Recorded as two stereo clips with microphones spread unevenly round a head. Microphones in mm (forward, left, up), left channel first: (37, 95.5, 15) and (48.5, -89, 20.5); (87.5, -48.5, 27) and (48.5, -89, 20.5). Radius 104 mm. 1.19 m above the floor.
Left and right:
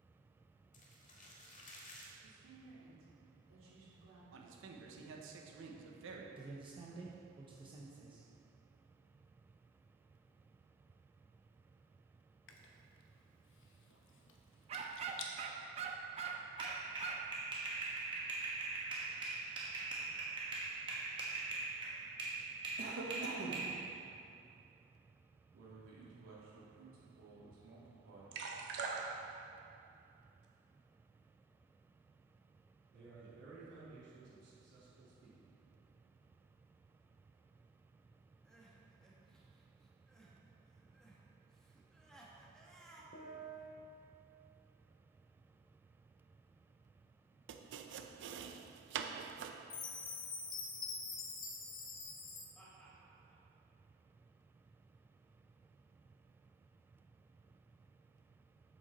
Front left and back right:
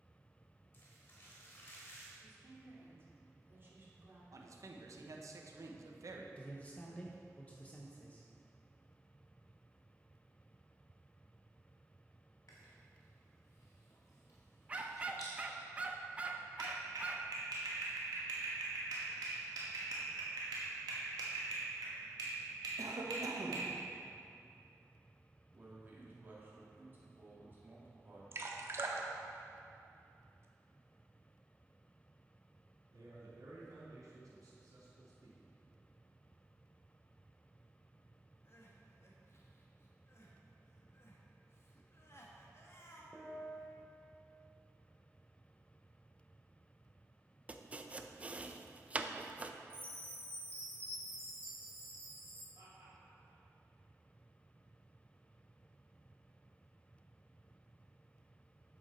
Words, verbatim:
On his fingers, he had six rings of very... To the understanding or to the senses? They are the very foundations of successful speaking.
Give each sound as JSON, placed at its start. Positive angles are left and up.
{"t": 0.7, "sound": "crumpling", "azimuth_deg": 65, "distance_m": 1.1}
{"t": 2.2, "sound": "a woman speaking", "azimuth_deg": -85, "distance_m": 3.0}
{"t": 4.3, "sound": "a man speaking", "azimuth_deg": -115, "distance_m": 1.1}
{"t": 6.4, "sound": "a man speaking", "azimuth_deg": -20, "distance_m": 1.0}
{"t": 12.5, "sound": "chewing", "azimuth_deg": 85, "distance_m": 0.7}
{"t": 14.7, "sound": "a dog barking", "azimuth_deg": -75, "distance_m": 0.6}
{"t": 16.6, "sound": "a clap", "azimuth_deg": -155, "distance_m": 1.1}
{"t": 22.8, "sound": "a cough", "azimuth_deg": -125, "distance_m": 1.4}
{"t": 25.5, "sound": "a man speaking", "azimuth_deg": -80, "distance_m": 3.0}
{"t": 28.3, "sound": "dripping", "azimuth_deg": -100, "distance_m": 1.0}
{"t": 32.9, "sound": "a man speaking", "azimuth_deg": -125, "distance_m": 3.0}
{"t": 38.5, "sound": "crying", "azimuth_deg": 5, "distance_m": 1.3}
{"t": 43.1, "sound": "a piano", "azimuth_deg": 140, "distance_m": 0.8}
{"t": 47.5, "sound": "chopping", "azimuth_deg": -65, "distance_m": 0.6}
{"t": 49.7, "sound": "a chime", "azimuth_deg": 85, "distance_m": 0.8}
{"t": 52.5, "sound": "laughter", "azimuth_deg": 180, "distance_m": 2.0}